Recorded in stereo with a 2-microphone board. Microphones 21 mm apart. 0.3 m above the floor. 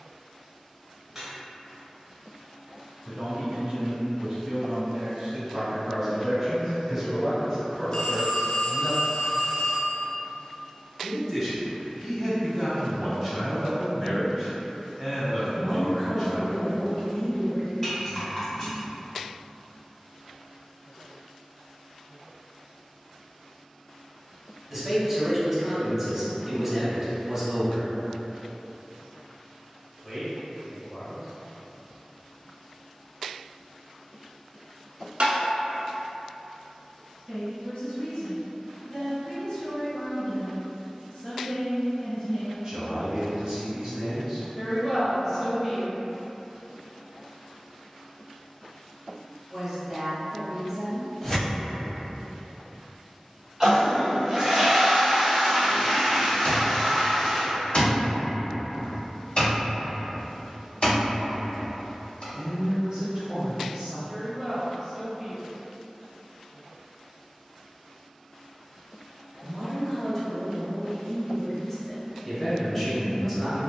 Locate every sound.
1.1 s dripping: 15° right (ahead or behind), 0.8 m
3.0 s a man speaking: 45° right (ahead or behind), 1.6 m
5.5 s a man speaking: 25° right (ahead or behind), 1.7 m
7.9 s a phone ringing: 30° left (ahead or behind), 0.6 m
11.0 s a man speaking: 20° right (ahead or behind), 1.6 m
15.5 s a woman speaking: 30° left (ahead or behind), 1.1 m
17.8 s a rattle: 20° left (ahead or behind), 1.0 m
24.7 s a man speaking: 15° right (ahead or behind), 1.4 m
30.0 s a man speaking: 15° right (ahead or behind), 1.5 m
35.2 s tapping: 60° right (ahead or behind), 0.7 m
37.3 s a woman speaking: 50° left (ahead or behind), 1.8 m
42.6 s a man speaking: 40° right (ahead or behind), 1.3 m
44.6 s a woman speaking: 10° left (ahead or behind), 0.9 m
49.5 s a woman speaking: 15° right (ahead or behind), 0.9 m
51.2 s tearing paper: 15° left (ahead or behind), 1.3 m
53.6 s a toilet flushing: 25° right (ahead or behind), 1.0 m
56.4 s an alarm clock: 50° left (ahead or behind), 1.2 m
62.3 s a woman speaking: 25° right (ahead or behind), 1.1 m
64.1 s a woman speaking: centre (ahead or behind), 1.1 m
69.4 s a woman speaking: 15° left (ahead or behind), 1.0 m
72.2 s a man speaking: 5° left (ahead or behind), 1.2 m